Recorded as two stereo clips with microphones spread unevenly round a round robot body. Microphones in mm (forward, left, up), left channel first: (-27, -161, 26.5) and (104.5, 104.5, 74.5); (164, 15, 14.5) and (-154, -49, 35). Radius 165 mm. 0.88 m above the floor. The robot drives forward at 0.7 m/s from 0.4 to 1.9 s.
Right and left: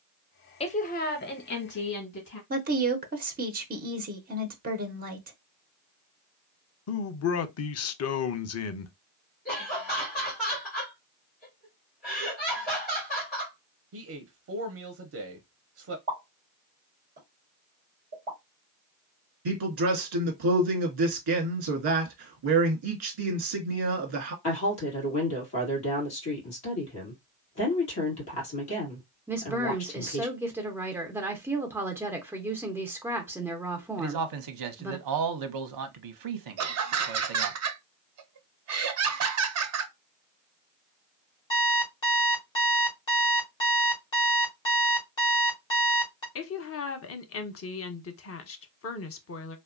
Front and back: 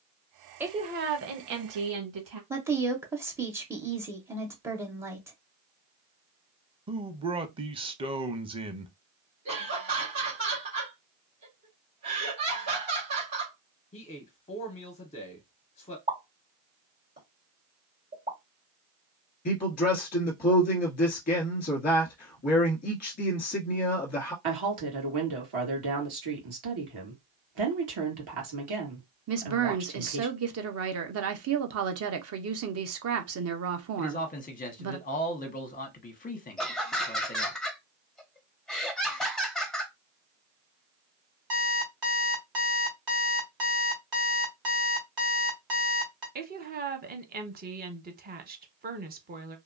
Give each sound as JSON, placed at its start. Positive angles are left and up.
{"t": 0.6, "sound": "a woman speaking", "azimuth_deg": -80, "distance_m": 0.7}
{"t": 2.5, "sound": "a woman speaking", "azimuth_deg": 110, "distance_m": 0.6}
{"t": 6.9, "sound": "a man speaking", "azimuth_deg": -95, "distance_m": 0.5}
{"t": 9.4, "sound": "laughter", "azimuth_deg": 160, "distance_m": 1.6}
{"t": 13.9, "sound": "a man speaking", "azimuth_deg": 55, "distance_m": 0.6}
{"t": 16.1, "sound": "a pop", "azimuth_deg": 130, "distance_m": 1.4}
{"t": 19.4, "sound": "a man speaking", "azimuth_deg": 75, "distance_m": 1.0}
{"t": 24.4, "sound": "a woman speaking", "azimuth_deg": -160, "distance_m": 1.9}
{"t": 29.3, "sound": "a woman speaking", "azimuth_deg": 150, "distance_m": 0.6}
{"t": 34.0, "sound": "a man speaking", "azimuth_deg": 70, "distance_m": 0.7}
{"t": 36.6, "sound": "laughter", "azimuth_deg": 95, "distance_m": 0.6}
{"t": 41.5, "sound": "an alarm clock", "azimuth_deg": 165, "distance_m": 1.4}
{"t": 46.4, "sound": "a woman speaking", "azimuth_deg": -110, "distance_m": 0.6}